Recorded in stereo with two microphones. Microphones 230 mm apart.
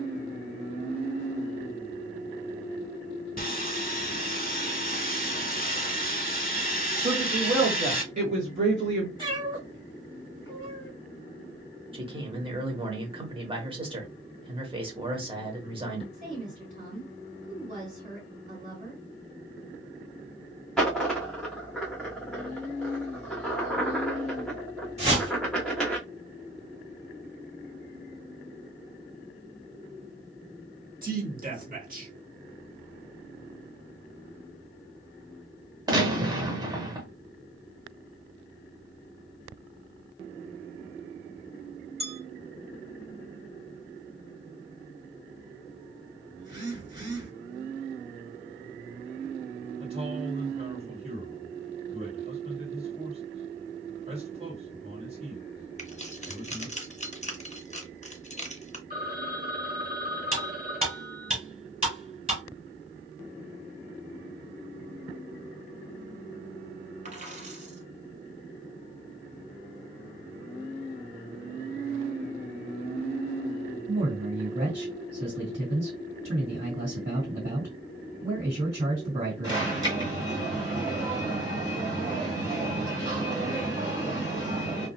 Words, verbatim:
Perfectly well, Jack. It was bravely... She came in the early morning accompanied by her sister, and her face wore a sad and resigned... Say, Mister Tom, who was her a lover? Team Deathmatch. A tall and powerful hero who had husbanded his forces pressed close upon his heels. It was me. Morning, are you, Gretch? Says Lady Tippins, turning the eyeglass about and about. Where is your charge, the bridegroom?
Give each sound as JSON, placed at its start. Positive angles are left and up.
{"t": 3.4, "sound": "sawing", "side_deg": 40, "distance_m": 0.5}
{"t": 7.0, "sound": "a woman speaking", "side_deg": -35, "distance_m": 1.1}
{"t": 9.2, "sound": "a cat meowing", "side_deg": -20, "distance_m": 1.7}
{"t": 11.9, "sound": "a man speaking", "side_deg": -25, "distance_m": 0.9}
{"t": 16.1, "sound": "a woman speaking", "side_deg": -30, "distance_m": 1.6}
{"t": 20.8, "sound": "a dropped coin", "side_deg": 0, "distance_m": 1.0}
{"t": 25.0, "sound": "a whoosh", "side_deg": -30, "distance_m": 1.6}
{"t": 31.0, "sound": "a man speaking", "side_deg": -40, "distance_m": 1.1}
{"t": 35.9, "sound": "a gunshot", "side_deg": -15, "distance_m": 0.9}
{"t": 42.0, "sound": "a bell", "side_deg": -25, "distance_m": 0.9}
{"t": 46.4, "sound": "a phone buzzing", "side_deg": -20, "distance_m": 1.5}
{"t": 49.8, "sound": "a man speaking", "side_deg": -25, "distance_m": 1.7}
{"t": 55.8, "sound": "keys jangling", "side_deg": 30, "distance_m": 0.6}
{"t": 58.9, "sound": "a phone ringing", "side_deg": -45, "distance_m": 1.1}
{"t": 60.3, "sound": "cutlery clinking", "side_deg": -25, "distance_m": 1.9}
{"t": 67.0, "sound": "a dropped coin", "side_deg": -30, "distance_m": 1.4}
{"t": 73.9, "sound": "a man speaking", "side_deg": -40, "distance_m": 1.7}
{"t": 79.4, "sound": "an alarm", "side_deg": -15, "distance_m": 1.6}